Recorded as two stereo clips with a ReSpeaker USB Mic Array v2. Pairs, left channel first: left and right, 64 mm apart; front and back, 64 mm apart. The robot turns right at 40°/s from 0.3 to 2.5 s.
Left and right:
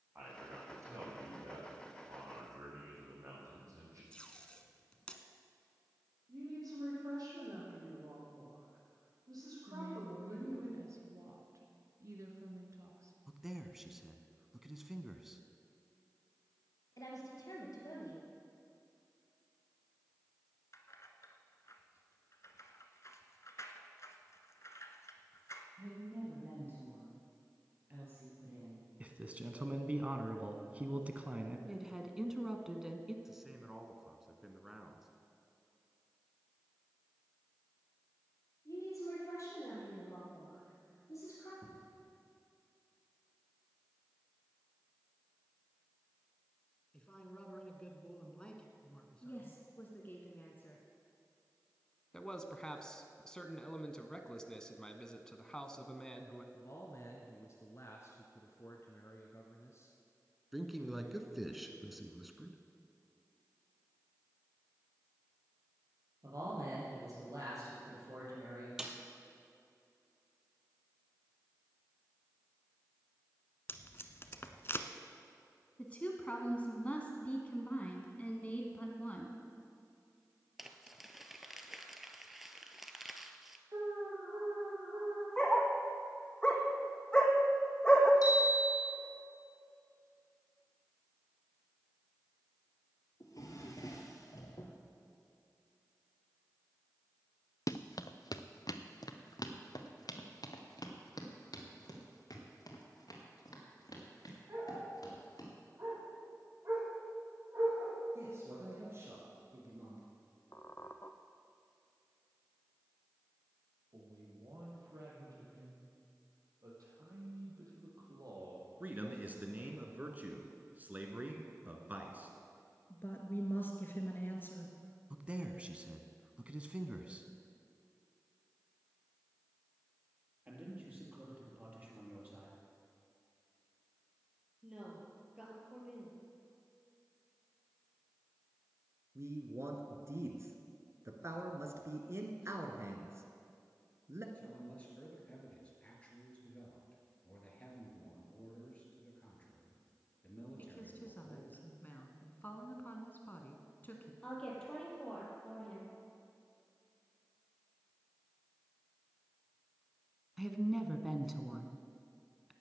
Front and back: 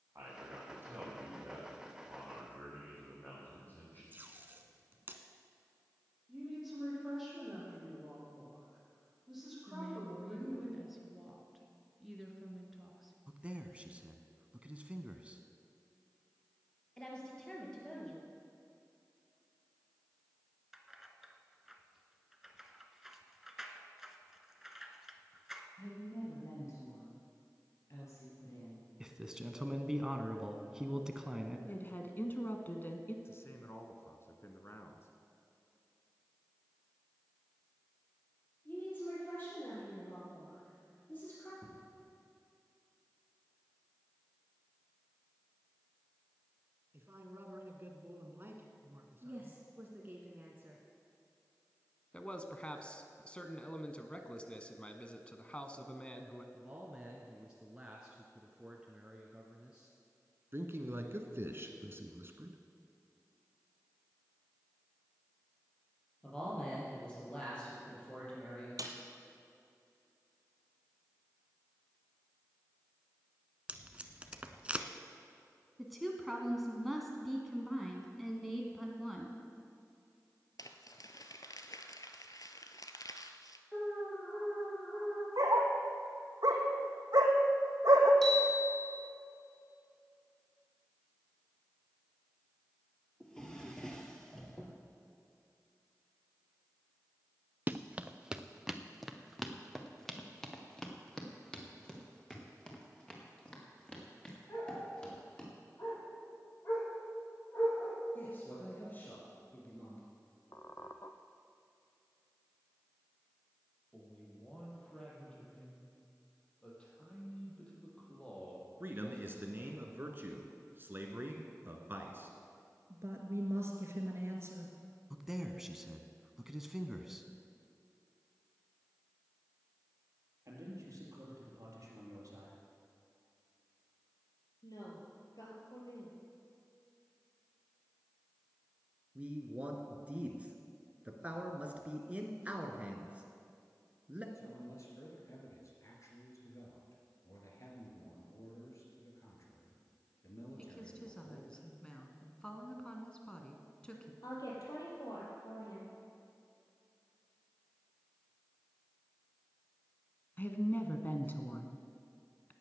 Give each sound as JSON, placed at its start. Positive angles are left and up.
{"t": 0.1, "sound": "a man speaking", "azimuth_deg": -150, "distance_m": 6.0}
{"t": 4.1, "sound": "tape being pulled", "azimuth_deg": 155, "distance_m": 1.1}
{"t": 6.3, "sound": "a woman speaking", "azimuth_deg": -95, "distance_m": 6.0}
{"t": 9.7, "sound": "a woman speaking", "azimuth_deg": -95, "distance_m": 2.5}
{"t": 13.3, "sound": "a man speaking", "azimuth_deg": -165, "distance_m": 1.0}
{"t": 17.0, "sound": "a woman speaking", "azimuth_deg": 80, "distance_m": 3.5}
{"t": 20.7, "sound": "keys jangling", "azimuth_deg": 100, "distance_m": 1.2}
{"t": 25.8, "sound": "a woman speaking", "azimuth_deg": -35, "distance_m": 4.0}
{"t": 29.0, "sound": "a man speaking", "azimuth_deg": -115, "distance_m": 1.1}
{"t": 31.7, "sound": "a woman speaking", "azimuth_deg": -15, "distance_m": 1.2}
{"t": 33.2, "sound": "a man speaking", "azimuth_deg": -5, "distance_m": 1.4}
{"t": 38.6, "sound": "a woman speaking", "azimuth_deg": 55, "distance_m": 5.5}
{"t": 41.6, "sound": "an explosion", "azimuth_deg": -110, "distance_m": 5.0}
{"t": 46.9, "sound": "a man speaking", "azimuth_deg": 160, "distance_m": 1.7}
{"t": 49.2, "sound": "a woman speaking", "azimuth_deg": 130, "distance_m": 1.5}
{"t": 52.1, "sound": "a man speaking", "azimuth_deg": 35, "distance_m": 1.1}
{"t": 56.5, "sound": "a man speaking", "azimuth_deg": 105, "distance_m": 1.5}
{"t": 60.5, "sound": "a man speaking", "azimuth_deg": -175, "distance_m": 1.3}
{"t": 66.2, "sound": "a man speaking", "azimuth_deg": -70, "distance_m": 4.5}
{"t": 68.8, "sound": "a snare drum", "azimuth_deg": -170, "distance_m": 1.8}
{"t": 73.7, "sound": "tape being pulled", "azimuth_deg": 120, "distance_m": 0.9}
{"t": 75.8, "sound": "a woman speaking", "azimuth_deg": 90, "distance_m": 1.3}
{"t": 80.6, "sound": "crumpling", "azimuth_deg": -5, "distance_m": 0.9}
{"t": 83.7, "sound": "an alarm", "azimuth_deg": -70, "distance_m": 3.0}
{"t": 85.4, "sound": "a dog barking", "azimuth_deg": 170, "distance_m": 2.0}
{"t": 88.2, "sound": "a bicycle bell", "azimuth_deg": 85, "distance_m": 4.5}
{"t": 93.2, "sound": "a drawer", "azimuth_deg": 80, "distance_m": 2.0}
{"t": 97.7, "sound": "running footsteps", "azimuth_deg": 120, "distance_m": 0.8}
{"t": 104.5, "sound": "a dog barking", "azimuth_deg": -45, "distance_m": 6.5}
{"t": 108.2, "sound": "a man speaking", "azimuth_deg": -55, "distance_m": 3.0}
{"t": 110.5, "sound": "a squeak", "azimuth_deg": 40, "distance_m": 1.1}
{"t": 113.9, "sound": "a man speaking", "azimuth_deg": -75, "distance_m": 4.5}
{"t": 118.8, "sound": "a man speaking", "azimuth_deg": -140, "distance_m": 1.7}
{"t": 122.9, "sound": "a woman speaking", "azimuth_deg": 140, "distance_m": 2.0}
{"t": 125.1, "sound": "a man speaking", "azimuth_deg": -105, "distance_m": 1.0}
{"t": 130.4, "sound": "a man speaking", "azimuth_deg": -150, "distance_m": 4.0}
{"t": 134.6, "sound": "a woman speaking", "azimuth_deg": -15, "distance_m": 4.0}
{"t": 139.2, "sound": "a man speaking", "azimuth_deg": -120, "distance_m": 1.7}
{"t": 144.3, "sound": "a man speaking", "azimuth_deg": 25, "distance_m": 3.0}
{"t": 150.6, "sound": "a woman speaking", "azimuth_deg": 65, "distance_m": 1.7}
{"t": 154.2, "sound": "a woman speaking", "azimuth_deg": 15, "distance_m": 4.5}
{"t": 160.4, "sound": "a woman speaking", "azimuth_deg": -5, "distance_m": 1.1}